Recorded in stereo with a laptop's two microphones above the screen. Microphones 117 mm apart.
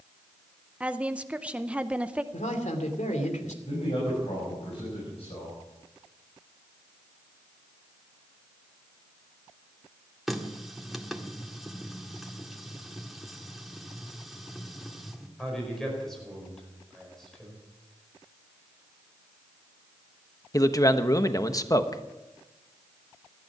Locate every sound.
0.8 s a woman speaking: 10° right (ahead or behind), 0.6 m
2.3 s a man speaking: 85° left, 2.5 m
3.7 s a man speaking: 60° left (ahead or behind), 6 m
10.3 s a running tap: centre (ahead or behind), 1.8 m
15.4 s a man speaking: 5° left (ahead or behind), 5 m
20.5 s a man speaking: 30° left (ahead or behind), 1.1 m